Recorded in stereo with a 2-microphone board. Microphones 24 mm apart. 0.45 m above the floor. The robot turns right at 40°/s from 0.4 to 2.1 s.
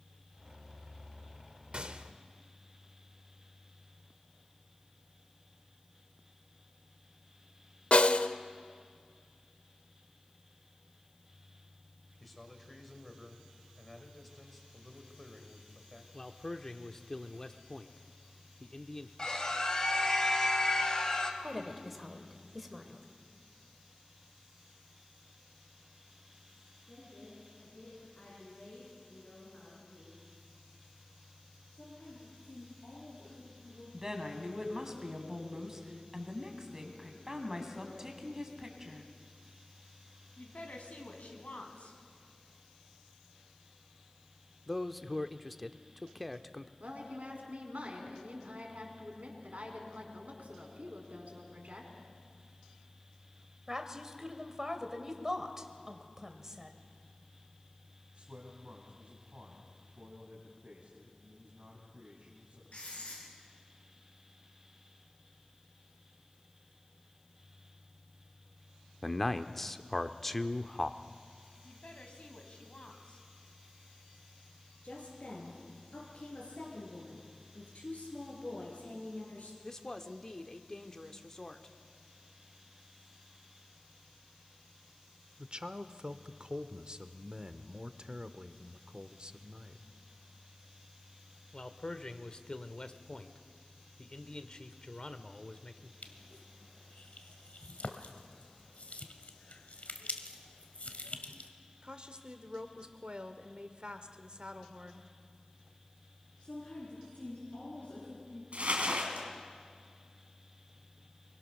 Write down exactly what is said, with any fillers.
He saw the trees and river, and at a distance the little clearing with that. While Pershing was still in West Point, the Indian... Quite a bit, Miss Holland. He smiled. Then I knew it must be a bull moose, and the next thing I found myself taking his picture. You'd better see what she wants. Those who were interested took care to compare. Well, if you ask me my opinion, I'd have to admit that I didn't like the looks of a few of those lumberjacks. Perhaps you scooted them farther than you thought, Uncle Clemens said. Sweat of months was upon him, toil had been faced, and he was not a creation of such. The nights are too hot. You better see what she wants. Just then, up came a second woman with two small boys hanging at her. This was indeed a dangerous resort. The child felt the coldness of men more terribly than the coldness of night. While Pershing was still in West Point, the Indian chief Geronimo was making... Cautiously, the rope was coiled and made fast to the saddle horn. Sometimes it seems almost as if you...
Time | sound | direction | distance
1.7 | a gunshot | 45° right (ahead or behind) | 1.1 m
7.9 | a snare drum | 60° left (ahead or behind) | 0.8 m
12.2 | a man speaking | centre (ahead or behind) | 2.5 m
16.1 | a man speaking | 20° left (ahead or behind) | 0.7 m
19.2 | a scream | 30° left (ahead or behind) | 3 m
21.4 | a woman speaking | 5° right (ahead or behind) | 2 m
26.9 | a woman speaking | 65° left (ahead or behind) | 6 m
31.7 | a woman speaking | 85° left | 9 m
33.9 | a woman speaking | 20° right (ahead or behind) | 3 m
40.4 | a woman speaking | 75° left (ahead or behind) | 3.5 m
44.7 | a man speaking | centre (ahead or behind) | 0.7 m
46.8 | a woman speaking | 75° right (ahead or behind) | 4.5 m
53.7 | a woman speaking | 20° right (ahead or behind) | 2 m
58.1 | a man speaking | 45° right (ahead or behind) | 3 m
62.7 | writing | 65° left (ahead or behind) | 7.5 m
69.0 | a man speaking | 10° left (ahead or behind) | 0.8 m
71.6 | a woman speaking | 55° left (ahead or behind) | 3 m
74.8 | a woman speaking | 80° left | 7 m
79.6 | a woman speaking | 25° left (ahead or behind) | 1.1 m
85.4 | a man speaking | 35° right (ahead or behind) | 0.9 m
91.5 | a man speaking | 40° left (ahead or behind) | 1.2 m
96.0 | crushing | 70° left (ahead or behind) | 1.5 m
101.8 | a woman speaking | 45° right (ahead or behind) | 1.3 m
106.4 | a woman speaking | 70° left (ahead or behind) | 5 m
108.5 | crumpling | 65° right (ahead or behind) | 3 m